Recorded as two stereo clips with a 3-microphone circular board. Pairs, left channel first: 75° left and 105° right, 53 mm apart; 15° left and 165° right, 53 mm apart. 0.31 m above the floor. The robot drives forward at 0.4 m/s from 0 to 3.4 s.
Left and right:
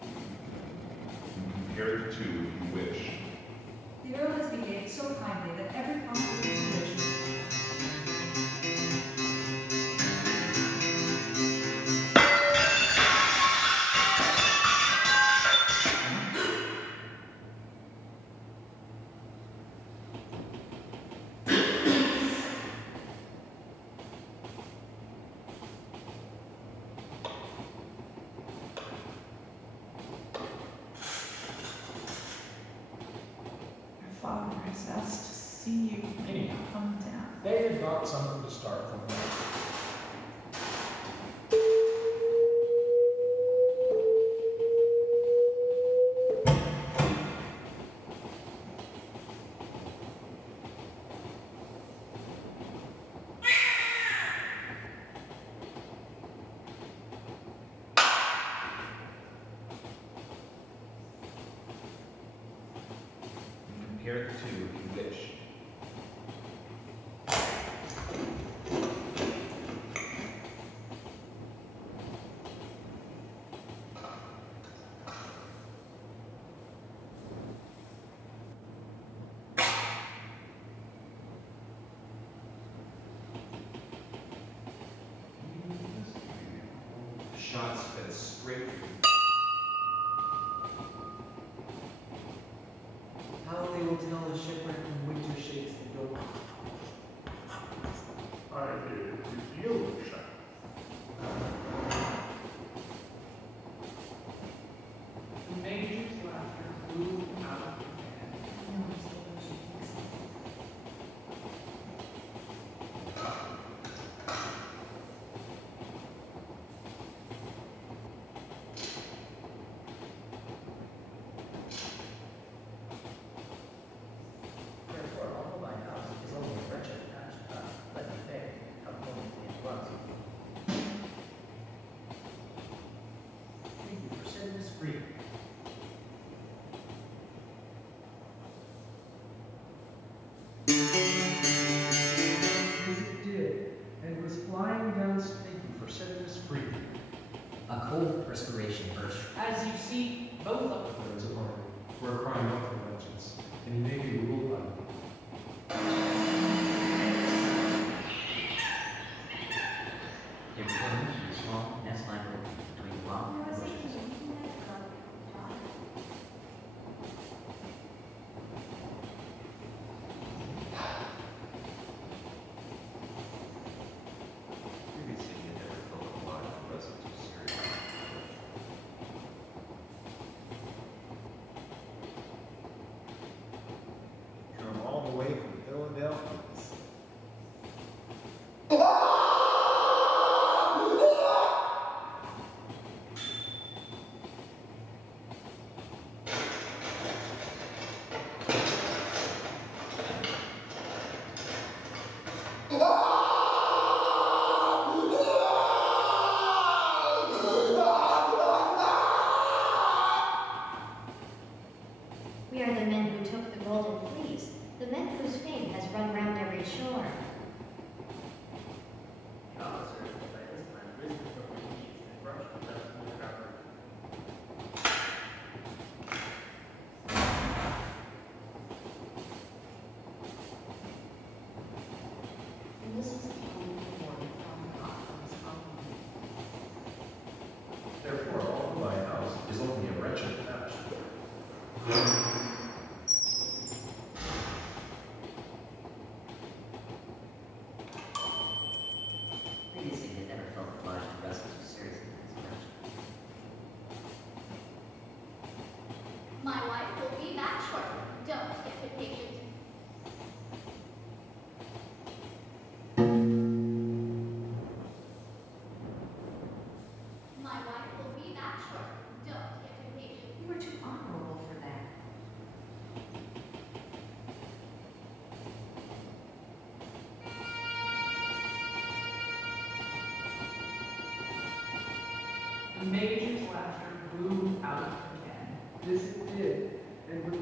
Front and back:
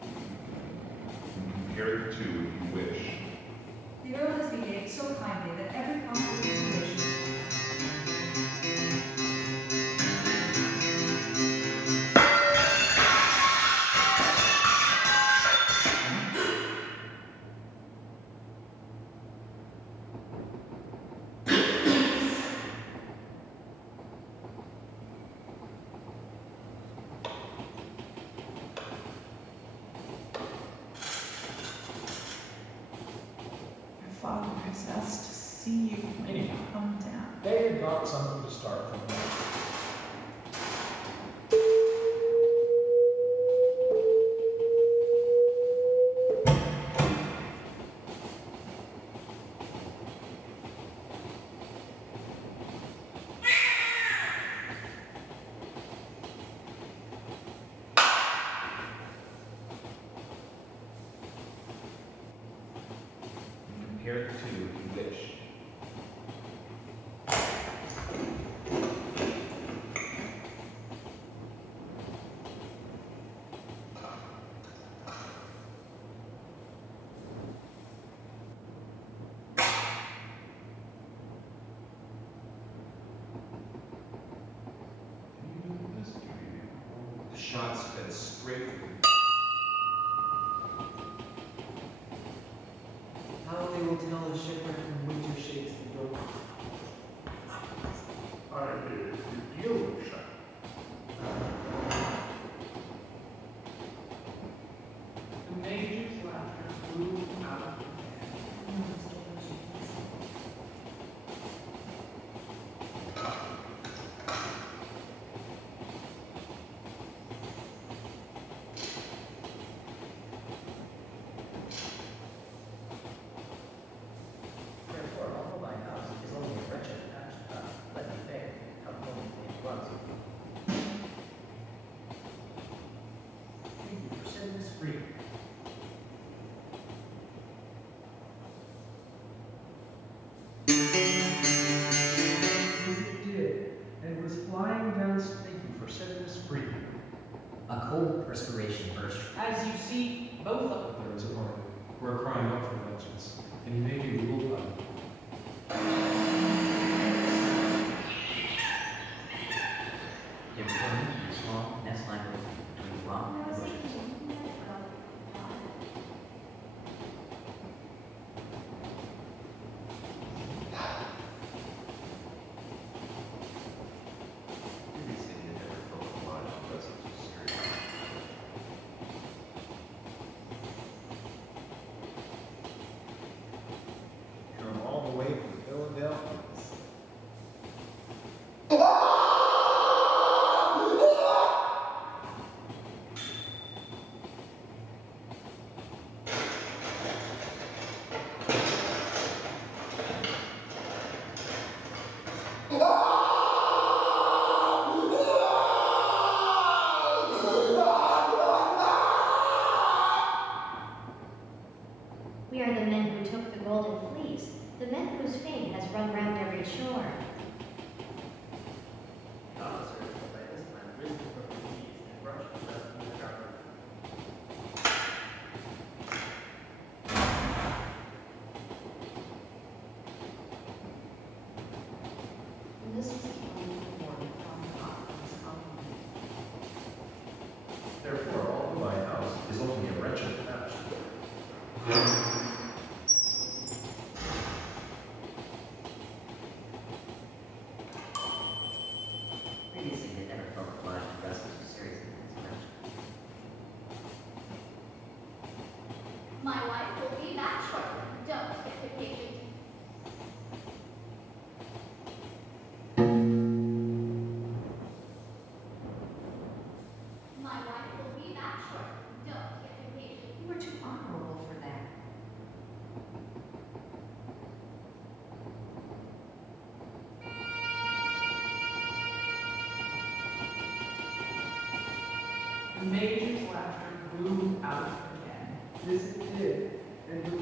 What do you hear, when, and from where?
1.4 s a man speaking: 130° left, 1.1 m; by 3.2 s 160° left, 1.5 m
4.0 s a woman speaking: 105° right, 1.7 m
6.1 s a guitar: 40° left, 0.5 m
12.2 s breaking glass: straight ahead, 0.5 m
16.0 s breathing: 140° left, 1.1 m
21.5 s throat clearing: 95° left, 1.2 m
27.2 s chopping: 90° right, 0.9 m
30.9 s cutlery clinking: 85° right, 0.9 m
34.0 s a woman speaking: 110° left, 0.9 m
36.3 s a man speaking: 35° right, 1.0 m
38.9 s a gunshot: 105° left, 1.8 m
41.5 s an alarm: 175° right, 1.5 m
46.5 s a door slam: 40° left, 1.0 m
53.4 s a baby crying: 65° left, 1.8 m
58.0 s a clap: 160° left, 1.1 m
63.7 s a man speaking: 10° left, 1.1 m
67.3 s chewing: 35° right, 0.7 m
73.9 s a dropped coin: 160° right, 1.9 m
79.6 s tearing paper: 145° right, 0.6 m
85.3 s a man speaking: 110° right, 1.0 m
87.3 s a man speaking: 95° left, 1.9 m
89.0 s a bell: 140° right, 0.6 m
93.4 s a man speaking: 110° right, 1.2 m
96.2 s writing: 165° left, 0.7 m
98.5 s a man speaking: 75° left, 1.2 m
101.2 s a bell: 130° left, 0.9 m
105.4 s a woman speaking: 155° left, 1.0 m
108.5 s a woman speaking: 135° right, 1.8 m
113.1 s a dropped coin: 90° left, 0.8 m
118.7 s a camera shutter: 130° left, 1.4 m
124.9 s a man speaking: 70° right, 1.4 m
130.7 s a snare drum: 170° right, 1.2 m
133.8 s a man speaking: 175° right, 1.8 m
140.7 s a guitar: 85° left, 0.9 m
142.8 s a woman speaking: 65° right, 1.2 m
145.4 s a man speaking: 130° right, 0.9 m
147.7 s a man speaking: 45° right, 1.2 m
149.4 s a woman speaking: 135° right, 1.2 m
150.9 s a man speaking: 110° left, 1.6 m
155.7 s an alarm: 165° right, 1.0 m
157.9 s a bird: 135° right, 1.5 m
160.6 s a man speaking: 125° right, 1.0 m
163.3 s a woman speaking: 145° right, 1.6 m
170.3 s breathing: 100° right, 0.5 m
174.9 s a man speaking: 90° left, 1.0 m
177.5 s dishes clattering: 80° left, 0.9 m
184.4 s a man speaking: 60° left, 1.0 m
188.7 s a scream: 70° left, 1.1 m
193.2 s a microwave: 80° left, 1.9 m
196.3 s a drawer: 155° right, 0.7 m
202.7 s a scream: 10° left, 1.1 m
212.5 s a woman speaking: 160° right, 1.0 m
219.5 s a man speaking: 100° left, 2.0 m
224.8 s crushing: 155° right, 0.6 m
227.1 s an explosion: 120° right, 1.8 m
232.8 s a woman speaking: 100° left, 1.7 m
238.0 s a man speaking: 145° right, 1.7 m
240.9 s a squeak: 120° right, 0.7 m
244.1 s an explosion: 170° right, 1.1 m
247.9 s a chime: straight ahead, 0.6 m
249.7 s a man speaking: straight behind, 1.2 m
256.4 s a woman speaking: 165° left, 1.2 m
263.0 s a piano: 120° right, 0.7 m
267.3 s a woman speaking: 175° left, 1.7 m
270.4 s a woman speaking: 60° left, 1.8 m
277.2 s a violin: 165° left, 0.7 m
282.7 s a woman speaking: 130° right, 1.3 m
285.8 s a woman speaking: 155° left, 1.3 m